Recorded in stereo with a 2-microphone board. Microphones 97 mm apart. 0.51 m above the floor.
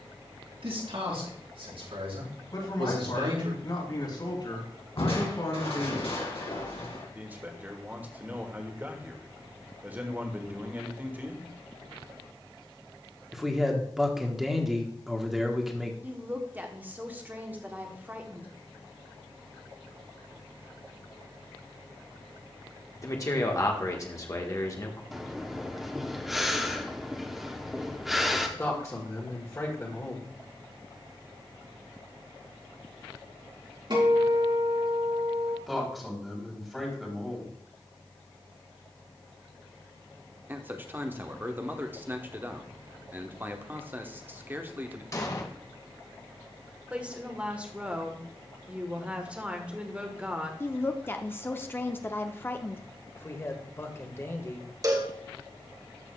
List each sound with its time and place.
0.6 s a man speaking: 80° right, 5.5 m; by 3.5 s 60° right (ahead or behind), 5 m
2.5 s a man speaking: 45° left (ahead or behind), 3 m
5.0 s crushing: 75° left (ahead or behind), 3.5 m
7.2 s a man speaking: 15° right (ahead or behind), 1.5 m
13.3 s a man speaking: 5° right (ahead or behind), 1.3 m
16.0 s a woman speaking: 20° right (ahead or behind), 1.3 m
22.9 s a man speaking: 35° left (ahead or behind), 1.6 m
25.1 s breathing: centre (ahead or behind), 1.1 m
28.6 s a man speaking: 30° left (ahead or behind), 1.7 m
33.9 s a guitar: 55° right (ahead or behind), 4.5 m
35.7 s a man speaking: centre (ahead or behind), 4 m
40.5 s a man speaking: 20° right (ahead or behind), 1.0 m
45.1 s an explosion: 35° left (ahead or behind), 1.3 m
46.9 s a woman speaking: 10° right (ahead or behind), 1.6 m
50.6 s a woman speaking: 25° left (ahead or behind), 0.6 m
53.1 s a man speaking: 25° left (ahead or behind), 1.4 m
54.8 s a cowbell: 35° right (ahead or behind), 1.4 m